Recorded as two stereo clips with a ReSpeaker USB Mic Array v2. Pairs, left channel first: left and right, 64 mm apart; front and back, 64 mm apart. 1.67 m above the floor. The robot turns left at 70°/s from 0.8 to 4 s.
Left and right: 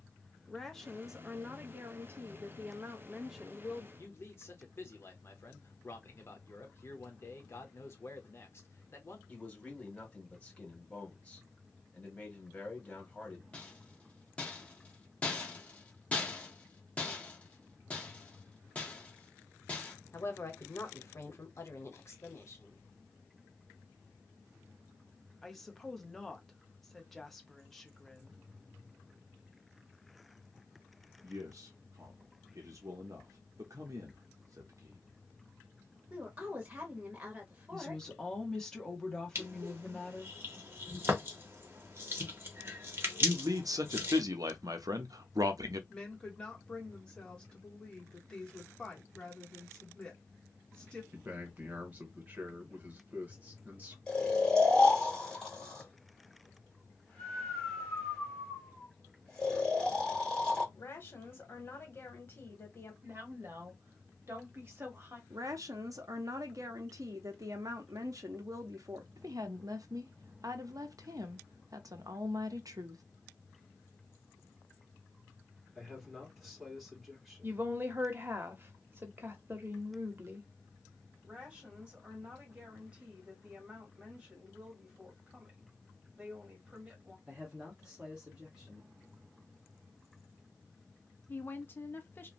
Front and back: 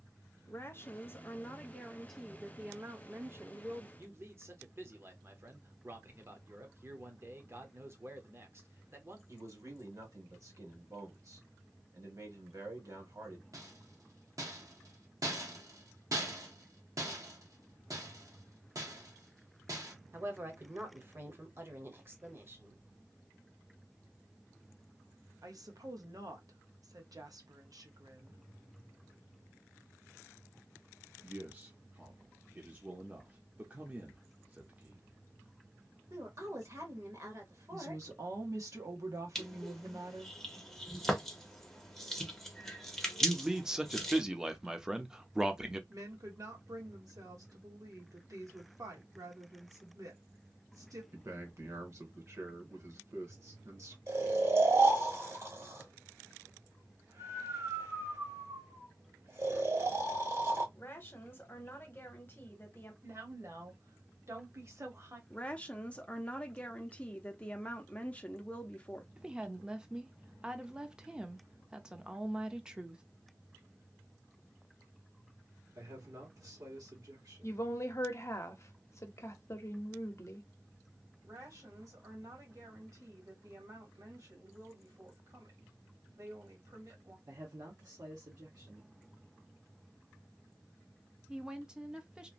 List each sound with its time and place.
0.5 s a woman speaking: 10° left, 0.5 m; by 3.9 s 155° left, 0.5 m
4.0 s a man speaking: 135° left, 0.9 m
9.3 s a man speaking: 160° left, 1.8 m
13.5 s a rattle: 160° left, 1.0 m
20.1 s a woman speaking: 130° left, 1.0 m
25.4 s a woman speaking: 175° left, 0.8 m
31.2 s a man speaking: 115° right, 0.6 m
36.1 s a woman speaking: 155° right, 1.5 m
37.7 s a woman speaking: 170° left, 1.1 m
39.4 s crushing: 75° right, 0.9 m
43.2 s a man speaking: 100° right, 0.6 m
45.9 s a woman speaking: 165° left, 1.3 m
51.1 s a man speaking: 145° right, 1.2 m
54.1 s snoring: 165° left, 2.0 m
60.8 s a woman speaking: 50° left, 1.1 m
63.0 s a woman speaking: 135° right, 1.0 m
65.3 s a woman speaking: 65° right, 0.6 m
69.2 s a woman speaking: 100° right, 0.6 m
75.8 s a man speaking: 175° right, 1.7 m
77.4 s a woman speaking: 35° right, 0.7 m
81.2 s a woman speaking: 160° right, 1.9 m
87.3 s a man speaking: 165° right, 0.8 m
91.3 s a woman speaking: 115° left, 0.6 m